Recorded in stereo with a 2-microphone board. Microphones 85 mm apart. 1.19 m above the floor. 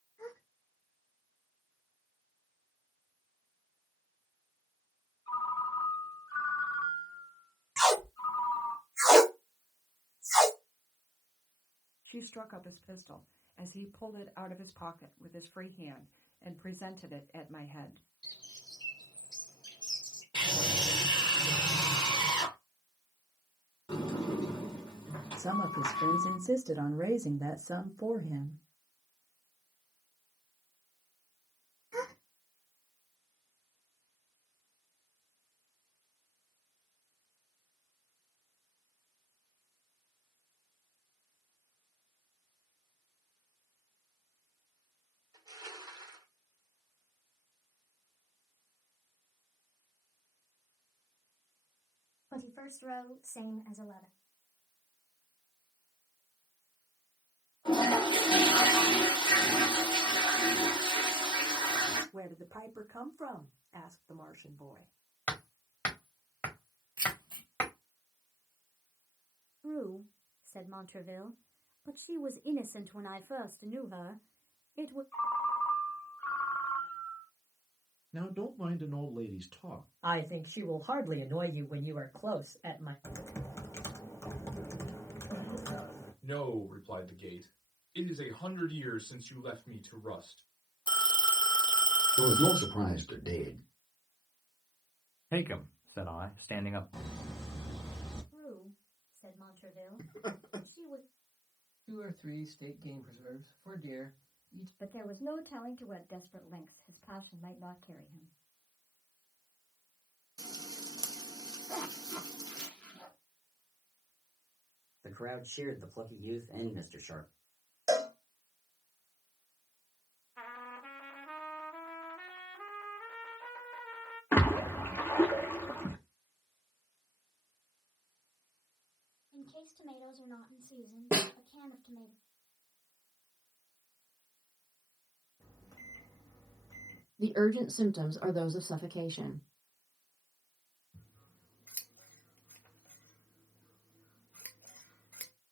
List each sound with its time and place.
0.2 s a gasp: 30° left (ahead or behind), 1.2 m
5.3 s a ringtone: 60° left (ahead or behind), 1.7 m
7.8 s tape being pulled: 5° right (ahead or behind), 0.6 m
12.1 s a woman speaking: 25° left (ahead or behind), 0.6 m
18.2 s a bird: 50° left (ahead or behind), 1.0 m
20.3 s a scream: 70° left (ahead or behind), 1.8 m
23.9 s a sliding door: 80° left, 1.8 m
25.4 s a woman speaking: 40° right (ahead or behind), 0.7 m
31.9 s a gasp: 50° right (ahead or behind), 1.4 m
45.3 s crushing: 55° right (ahead or behind), 1.2 m
52.3 s a woman speaking: 35° left (ahead or behind), 1.0 m
57.6 s a toilet flushing: 70° left (ahead or behind), 1.3 m
62.1 s a woman speaking: 40° right (ahead or behind), 0.7 m
65.3 s hammering: 20° left (ahead or behind), 1.2 m
67.0 s keys jangling: 60° right (ahead or behind), 1.0 m
69.6 s a woman speaking: 25° right (ahead or behind), 0.5 m
75.1 s a ringtone: 20° left (ahead or behind), 0.8 m
78.1 s a man speaking: 5° right (ahead or behind), 0.5 m
80.0 s a woman speaking: 35° right (ahead or behind), 0.9 m
83.0 s typing on a keyboard: 30° left (ahead or behind), 0.9 m
86.2 s a man speaking: 70° left (ahead or behind), 1.8 m
90.9 s a phone ringing: 70° left (ahead or behind), 0.6 m
92.2 s a man speaking: 60° left (ahead or behind), 1.1 m
95.3 s a man speaking: 20° left (ahead or behind), 0.6 m
96.9 s laughter: 80° left, 1.8 m
98.3 s a woman speaking: 25° left (ahead or behind), 1.7 m
100.0 s laughter: 55° left (ahead or behind), 1.1 m
101.9 s a man speaking: 50° right (ahead or behind), 1.3 m
104.8 s a woman speaking: 20° left (ahead or behind), 0.8 m
110.4 s frying: 45° right (ahead or behind), 0.8 m
111.7 s a zipper: 15° left (ahead or behind), 0.9 m
115.0 s a man speaking: 30° right (ahead or behind), 1.2 m
117.9 s a cowbell: 40° right (ahead or behind), 0.9 m
120.4 s a trumpet: 15° left (ahead or behind), 0.6 m
124.3 s a splash: 25° left (ahead or behind), 0.7 m
129.3 s a woman speaking: 70° left (ahead or behind), 1.6 m
131.1 s a snare drum: 25° right (ahead or behind), 1.2 m
135.4 s a microwave: 40° left (ahead or behind), 1.1 m
137.2 s a woman speaking: 55° right (ahead or behind), 0.7 m
140.9 s scissors: 15° left (ahead or behind), 0.6 m